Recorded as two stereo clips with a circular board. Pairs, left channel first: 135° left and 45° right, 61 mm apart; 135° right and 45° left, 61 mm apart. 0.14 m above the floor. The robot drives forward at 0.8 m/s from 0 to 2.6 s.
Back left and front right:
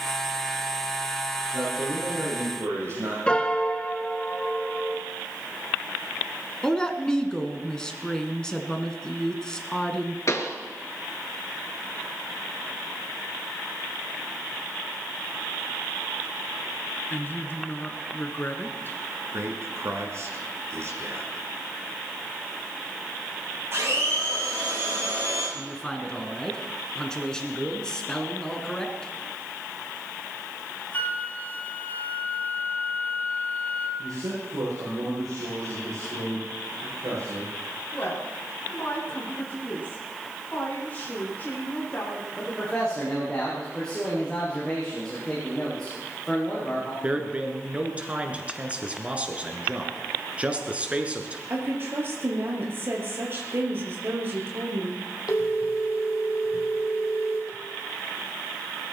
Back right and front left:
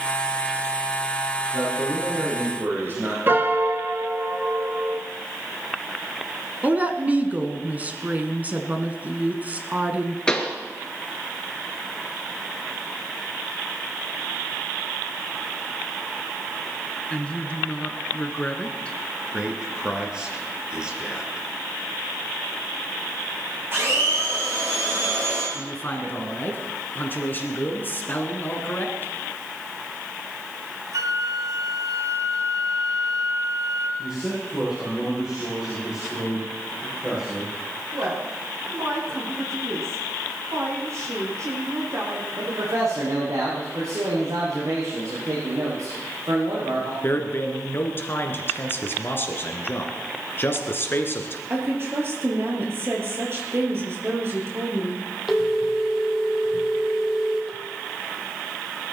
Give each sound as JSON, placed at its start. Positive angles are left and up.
{"t": 1.5, "sound": "a man speaking", "azimuth_deg": -5, "distance_m": 6.0}
{"t": 3.3, "sound": "a piano", "azimuth_deg": 70, "distance_m": 1.1}
{"t": 6.6, "sound": "a woman speaking", "azimuth_deg": 70, "distance_m": 1.5}
{"t": 10.3, "sound": "a pop", "azimuth_deg": 150, "distance_m": 1.8}
{"t": 17.1, "sound": "a woman speaking", "azimuth_deg": 165, "distance_m": 1.5}
{"t": 19.3, "sound": "a man speaking", "azimuth_deg": -25, "distance_m": 2.5}
{"t": 23.7, "sound": "a blender", "azimuth_deg": 0, "distance_m": 9.5}
{"t": 25.5, "sound": "a man speaking", "azimuth_deg": -155, "distance_m": 2.0}
{"t": 30.9, "sound": "a flute", "azimuth_deg": 75, "distance_m": 1.5}
{"t": 34.0, "sound": "a man speaking", "azimuth_deg": -30, "distance_m": 7.0}
{"t": 37.9, "sound": "a woman speaking", "azimuth_deg": 75, "distance_m": 6.5}
{"t": 42.4, "sound": "a man speaking", "azimuth_deg": 60, "distance_m": 6.0}
{"t": 47.0, "sound": "a man speaking", "azimuth_deg": -105, "distance_m": 2.0}
{"t": 51.5, "sound": "a woman speaking", "azimuth_deg": 5, "distance_m": 4.0}
{"t": 55.3, "sound": "a phone ringing", "azimuth_deg": 130, "distance_m": 3.5}